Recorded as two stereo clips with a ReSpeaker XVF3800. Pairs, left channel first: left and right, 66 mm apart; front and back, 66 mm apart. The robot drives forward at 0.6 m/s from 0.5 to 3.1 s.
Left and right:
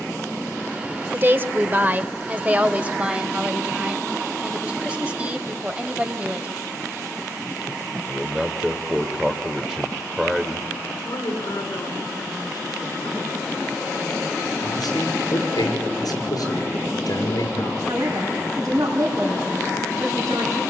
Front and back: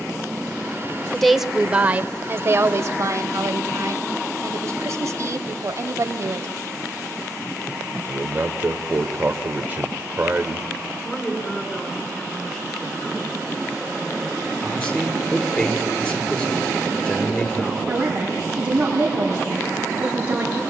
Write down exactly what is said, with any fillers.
The days flew by, as they always fly in holiday time, and it was Christmas Eve before anybody knew it. I will not therefore talk of its impropriety. Augustine put faith in his bosom, and then they talked. However, he did not live long here, for he died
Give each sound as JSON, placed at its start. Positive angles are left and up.
{"t": 1.1, "sound": "a woman speaking", "azimuth_deg": -80, "distance_m": 0.9}
{"t": 8.1, "sound": "a man speaking", "azimuth_deg": -160, "distance_m": 1.2}
{"t": 11.0, "sound": "a woman speaking", "azimuth_deg": 75, "distance_m": 4.5}
{"t": 14.6, "sound": "a man speaking", "azimuth_deg": 70, "distance_m": 6.0}
{"t": 17.9, "sound": "a man speaking", "azimuth_deg": -115, "distance_m": 4.0}